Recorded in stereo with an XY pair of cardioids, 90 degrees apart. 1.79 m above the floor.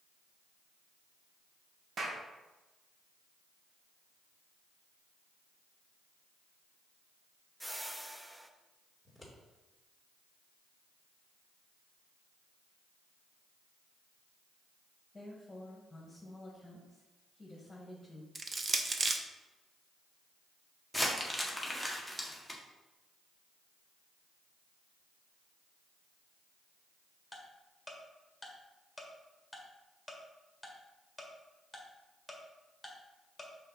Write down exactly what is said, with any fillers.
Therefore, on small accounts, he decided to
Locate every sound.
2.0 s a clap: 60° right, 1.6 m
7.6 s a whoosh: 5° right, 0.6 m
9.1 s scissors: 5° right, 3 m
15.1 s a woman speaking: 20° left, 1.7 m
18.4 s crushing: 35° right, 0.8 m
20.9 s crumpling: 10° right, 1.6 m
27.3 s ticking: 5° left, 2.0 m